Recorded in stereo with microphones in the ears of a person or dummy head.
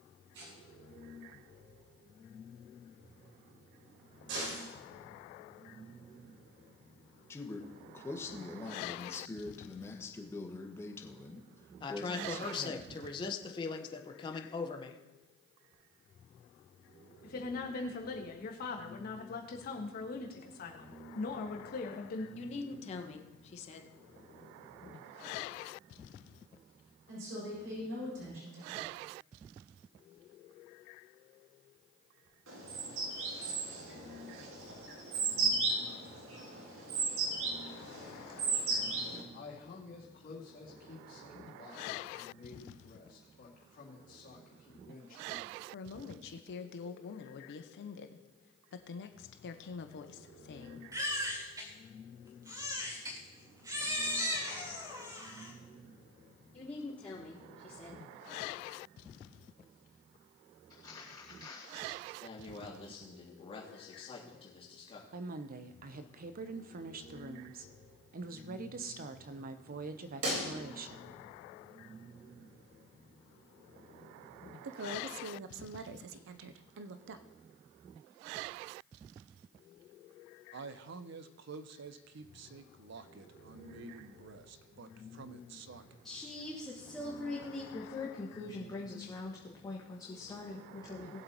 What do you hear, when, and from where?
0.3 s tearing paper: 80° right, 6.5 m
4.3 s a gunshot: 70° right (ahead or behind), 5.5 m
7.3 s a man speaking: 20° left (ahead or behind), 1.6 m
11.8 s a man speaking: 30° left (ahead or behind), 1.1 m
17.2 s a woman speaking: 55° left (ahead or behind), 1.6 m
22.4 s a woman speaking: 40° left (ahead or behind), 1.4 m
27.1 s a woman speaking: 85° right, 7 m
32.5 s a bird: 80° right, 2.5 m
39.3 s a man speaking: 60° left (ahead or behind), 3 m
45.7 s a woman speaking: 65° left (ahead or behind), 1.0 m
50.9 s a baby crying: 25° right (ahead or behind), 2 m
56.5 s a woman speaking: 15° left (ahead or behind), 4 m
60.7 s crumpling: 25° left (ahead or behind), 4.5 m
62.2 s a man speaking: 35° left (ahead or behind), 3 m
65.1 s a woman speaking: 50° right (ahead or behind), 0.7 m
70.2 s a pop: 70° right (ahead or behind), 3.5 m
74.6 s a woman speaking: 70° right (ahead or behind), 0.6 m
80.5 s a man speaking: 70° right (ahead or behind), 0.6 m
86.0 s a woman speaking: centre (ahead or behind), 2 m
87.7 s a woman speaking: 25° left (ahead or behind), 1.6 m